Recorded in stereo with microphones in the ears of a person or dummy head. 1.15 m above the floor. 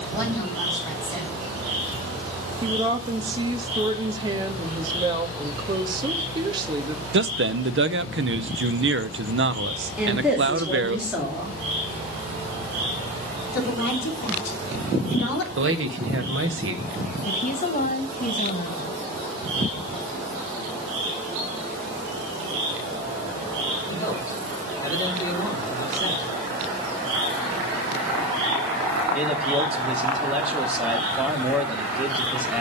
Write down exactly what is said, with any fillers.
One young Bucksprat said, he would often seize Thornton's hand in his mouth and close so fiercely that... Just then, the dugout canoes drew nearer to the Nautilus, and, and a cloud of arrows... saw. So the wag did that. And all the lady can have my seat. If he's alive, he's alive. No. Evidently wrong. It appealed to his intellectual side far more than it did to his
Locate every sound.
0.1 s a woman speaking: 15° left (ahead or behind), 6 m
2.6 s a woman speaking: 30° right (ahead or behind), 1.3 m
7.1 s a man speaking: 60° right (ahead or behind), 0.5 m
10.0 s a woman speaking: 10° right (ahead or behind), 2 m
13.5 s a woman speaking: 55° left (ahead or behind), 3.5 m
15.6 s a man speaking: 65° right (ahead or behind), 1.2 m
17.2 s a woman speaking: 40° left (ahead or behind), 1.1 m
23.9 s a man speaking: 15° left (ahead or behind), 3 m
29.1 s a man speaking: 10° right (ahead or behind), 1.9 m